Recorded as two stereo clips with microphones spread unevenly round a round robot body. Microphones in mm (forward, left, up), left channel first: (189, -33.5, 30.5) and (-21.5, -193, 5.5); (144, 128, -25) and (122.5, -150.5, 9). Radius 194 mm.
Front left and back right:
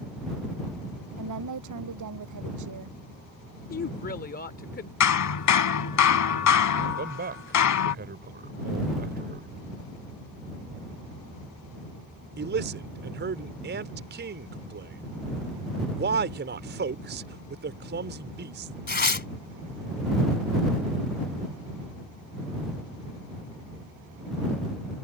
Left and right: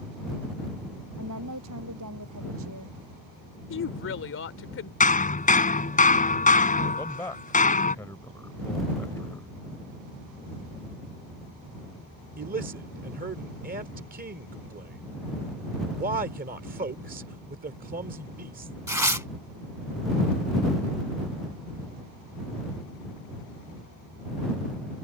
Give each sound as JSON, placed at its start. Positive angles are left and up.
{"t": 1.2, "sound": "a woman speaking", "azimuth_deg": -150}
{"t": 3.7, "sound": "a woman speaking", "azimuth_deg": 95}
{"t": 5.0, "sound": "hammering", "azimuth_deg": 20}
{"t": 7.0, "sound": "a man speaking", "azimuth_deg": 165}
{"t": 12.4, "sound": "a man speaking", "azimuth_deg": -155}
{"t": 18.9, "sound": "tearing paper", "azimuth_deg": -15}